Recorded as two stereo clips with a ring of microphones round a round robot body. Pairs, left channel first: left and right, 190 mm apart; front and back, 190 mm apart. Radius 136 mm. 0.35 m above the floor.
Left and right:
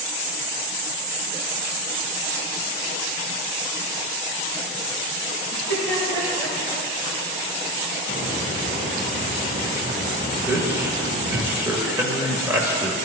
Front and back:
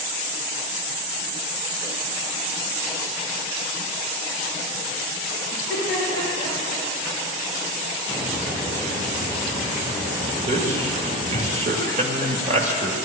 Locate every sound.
5.5 s laughter: 70° right, 6 m
8.1 s a hiss: 90° right, 3.5 m
10.5 s a man speaking: 165° right, 1.8 m